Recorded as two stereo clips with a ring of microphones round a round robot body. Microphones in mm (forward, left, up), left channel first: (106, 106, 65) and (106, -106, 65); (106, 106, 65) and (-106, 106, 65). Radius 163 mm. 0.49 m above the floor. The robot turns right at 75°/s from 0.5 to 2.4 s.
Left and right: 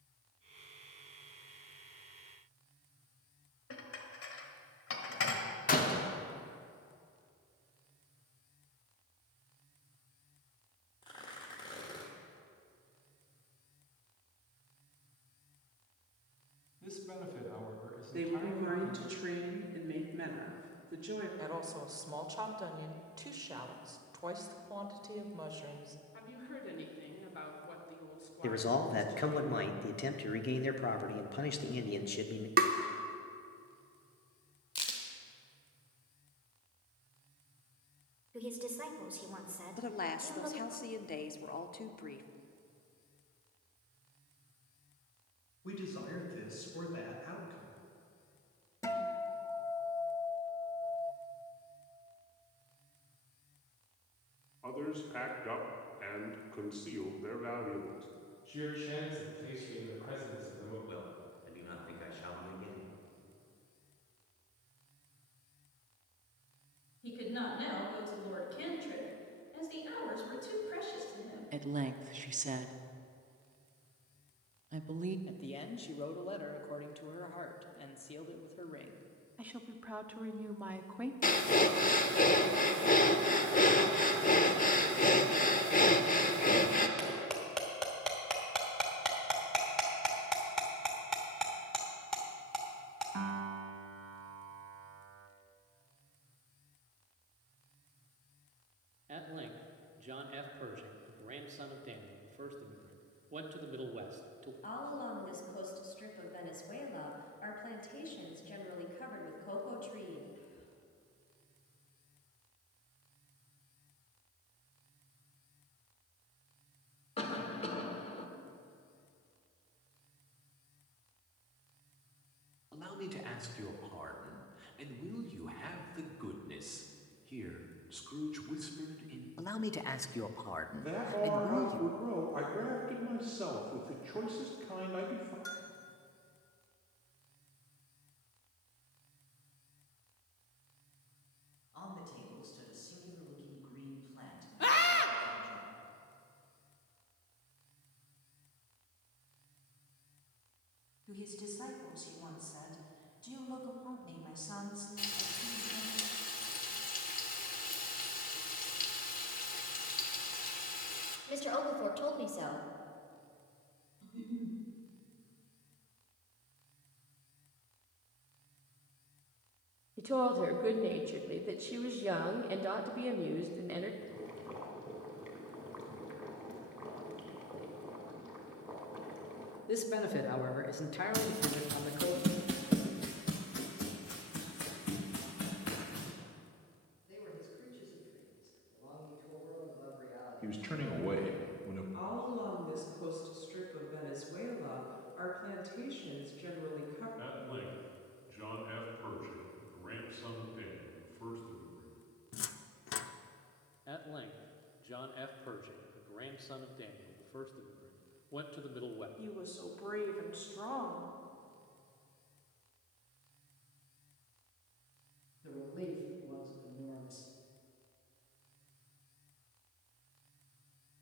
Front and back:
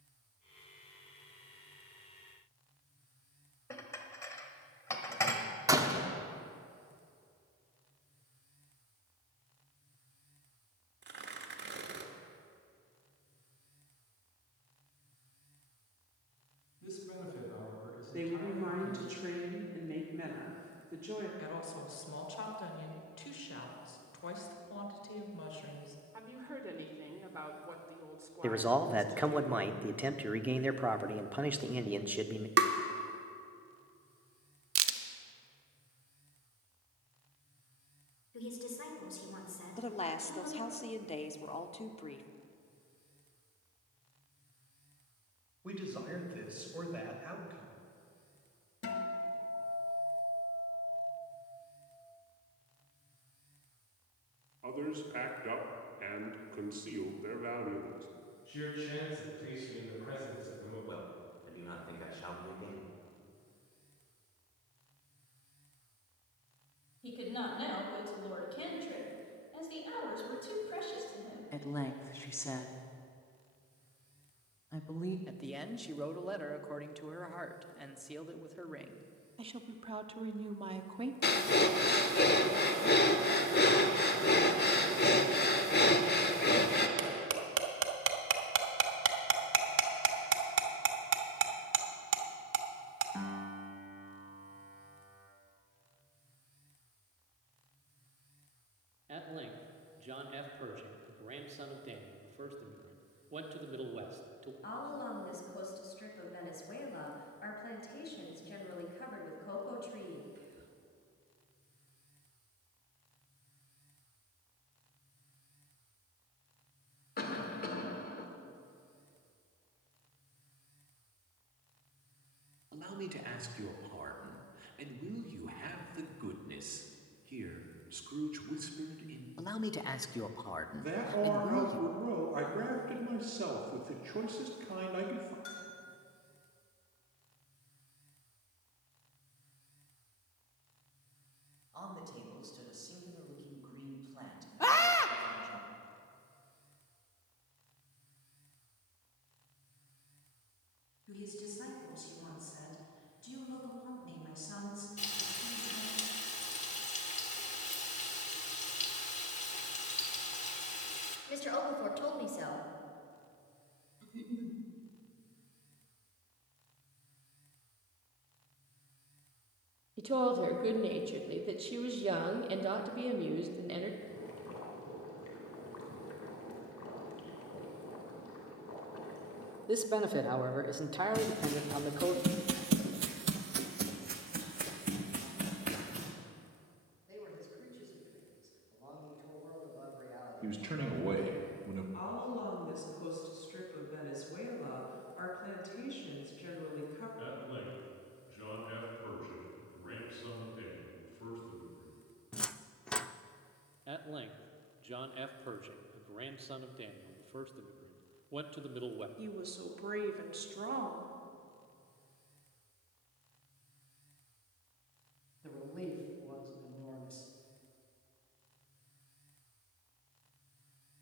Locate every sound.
3.7 s dishes clattering: 75° left, 1.6 m
5.7 s a door slam: 110° left, 1.1 m
11.0 s tearing paper: 155° left, 1.3 m
16.8 s a man speaking: 5° left, 4 m
18.1 s a woman speaking: 110° right, 1.6 m
21.4 s a woman speaking: 20° right, 1.7 m
26.1 s a woman speaking: 105° left, 2 m
28.4 s a man speaking: 100° left, 1.0 m
32.6 s tapping: 140° right, 0.6 m
34.8 s a crack: 160° left, 0.7 m
38.3 s a woman speaking: 10° right, 2.5 m
39.8 s a woman speaking: 55° left, 1.0 m
45.6 s a man speaking: 95° left, 3.5 m
48.8 s a guitar: 15° left, 1.4 m
54.6 s a man speaking: 175° left, 1.6 m
58.5 s a man speaking: 30° left, 3.5 m
60.9 s a man speaking: 70° left, 2.5 m
67.0 s a woman speaking: 65° left, 4 m
71.5 s a woman speaking: 70° right, 0.8 m
75.3 s a man speaking: 90° left, 1.1 m
79.4 s a woman speaking: 165° right, 0.7 m
81.2 s breathing: 40° left, 1.1 m
87.0 s cutlery clinking: straight behind, 1.1 m
93.1 s a piano: 100° right, 0.9 m
99.1 s a man speaking: 135° right, 1.1 m
104.6 s a woman speaking: 40° left, 3 m
110.3 s whispering: 150° left, 1.9 m
117.2 s a cough: 35° left, 2.0 m
122.7 s a man speaking: straight behind, 1.4 m
129.4 s a man speaking: 40° left, 0.7 m
130.8 s a man speaking: 175° right, 1.3 m
135.4 s a bell: 15° left, 3 m
141.7 s a man speaking: 110° left, 3 m
144.6 s a scream: 75° left, 1.2 m
151.1 s a woman speaking: 20° left, 4 m
155.0 s frying: 50° left, 1.5 m
161.3 s a woman speaking: 30° left, 2 m
164.0 s a giggle: 160° left, 1.7 m
170.0 s a woman speaking: 160° right, 0.9 m
174.0 s boiling: 5° right, 3 m
179.7 s a man speaking: 115° left, 1.1 m
181.1 s footsteps: 95° right, 1.4 m; by 186.1 s 125° left, 3.5 m
187.1 s a man speaking: 105° left, 5 m
190.4 s a man speaking: 170° left, 1.3 m
191.9 s a woman speaking: 55° left, 4.5 m
197.2 s a man speaking: 15° left, 4 m
202.3 s a cupboard door: 85° left, 0.6 m
203.9 s a man speaking: 145° left, 0.9 m
209.2 s a woman speaking: 165° left, 1.3 m
215.4 s a man speaking: 85° left, 4.5 m